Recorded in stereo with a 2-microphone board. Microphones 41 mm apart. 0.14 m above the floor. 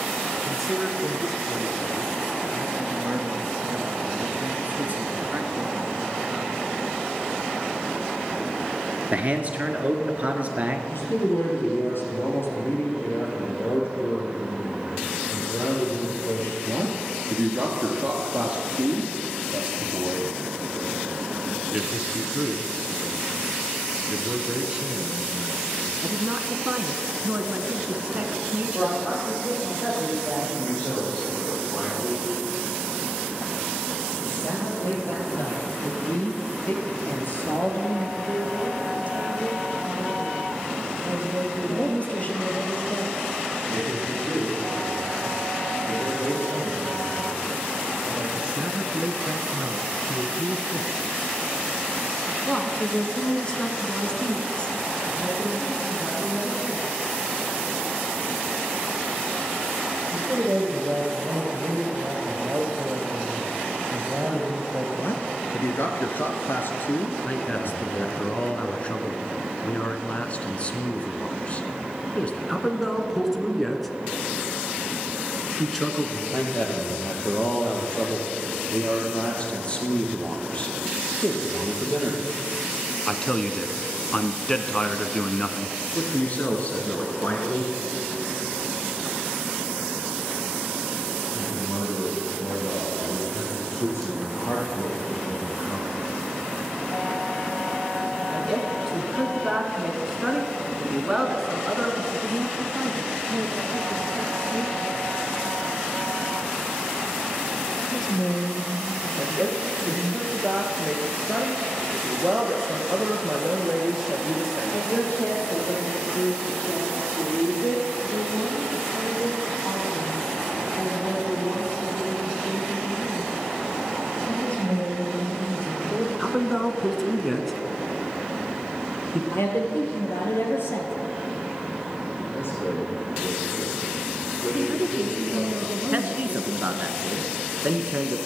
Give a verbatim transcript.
Consider for this position the hands turned open upon his back. If you drop your top class keys, that's the boy. If this be true, it were great sin. I did not define it, nor did my teacher expect me to. Now take that time that we pick and solve the What is there something instructed on his teammates? Have you dropped your top class too? Thank God, after all our trouble, we are at last in smooth waters. There's the up and down pull through yet. He chuckled. Thank God, after all our trouble, we are at last in smooth waters. Here's the one for dinner. I tell you, Dick, I'm dead tired of doing nothing. Look for yourselves, said Miller quietly. And if to put the back to make it study, it would be well that some other of the civilians could find it. This morning, and if to put the back to make it study, well, that some other of my young ladies shall do the same. If your chance is going to choose the chance to read it, you want to find it always. And what we want to do is to read it. Up and down, pull through yet. I have been thinking about it ever since. That's good. Let's do something about that, please. Then you can get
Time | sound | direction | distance
0.5 | a man speaking | centre (ahead or behind) | 1.1 m
2.8 | a man speaking | 40° right (ahead or behind) | 1.7 m
9.1 | a man speaking | 35° right (ahead or behind) | 1.9 m
10.9 | a man speaking | 65° left (ahead or behind) | 3.5 m
16.6 | a man speaking | 20° right (ahead or behind) | 2.5 m
21.7 | a man speaking | 20° right (ahead or behind) | 1.3 m
26.0 | a woman speaking | 30° right (ahead or behind) | 1.3 m
28.7 | a man speaking | 20° left (ahead or behind) | 7 m
30.4 | a man speaking | 35° left (ahead or behind) | 7.5 m
34.2 | a man speaking | 60° left (ahead or behind) | 4.5 m
36.0 | a woman speaking | 50° left (ahead or behind) | 3 m
38.2 | a woman speaking | 30° right (ahead or behind) | 2.5 m
41.7 | a woman speaking | 35° left (ahead or behind) | 2.5 m
43.7 | a man speaking | 60° left (ahead or behind) | 6.5 m
48.3 | a man speaking | 30° right (ahead or behind) | 1.3 m
52.5 | a woman speaking | 25° left (ahead or behind) | 1.6 m
55.1 | a woman speaking | 10° right (ahead or behind) | 5 m
60.1 | a man speaking | 30° right (ahead or behind) | 2.5 m
65.0 | a man speaking | 55° left (ahead or behind) | 1.8 m
67.2 | a man speaking | 30° left (ahead or behind) | 1.2 m
72.5 | a man speaking | 5° left (ahead or behind) | 1.7 m
76.3 | a man speaking | 30° left (ahead or behind) | 3 m
83.1 | a man speaking | 20° left (ahead or behind) | 1.1 m
86.0 | a man speaking | 35° left (ahead or behind) | 1.7 m
91.3 | a man speaking | 75° left (ahead or behind) | 5.5 m
98.3 | a woman speaking | 5° right (ahead or behind) | 1.7 m
102.1 | a woman speaking | 25° left (ahead or behind) | 3 m
107.8 | a woman speaking | 5° left (ahead or behind) | 2.5 m
109.2 | a woman speaking | 5° right (ahead or behind) | 2 m
114.7 | a woman speaking | 50° left (ahead or behind) | 4.5 m
118.0 | a woman speaking | 60° left (ahead or behind) | 5.5 m
124.3 | a woman speaking | 30° left (ahead or behind) | 5.5 m
126.2 | a man speaking | 5° left (ahead or behind) | 1.3 m
129.3 | a woman speaking | 65° left (ahead or behind) | 3 m
132.3 | a man speaking | 60° left (ahead or behind) | 6.5 m
134.5 | a woman speaking | 30° right (ahead or behind) | 1.4 m
135.9 | a man speaking | 40° right (ahead or behind) | 1.3 m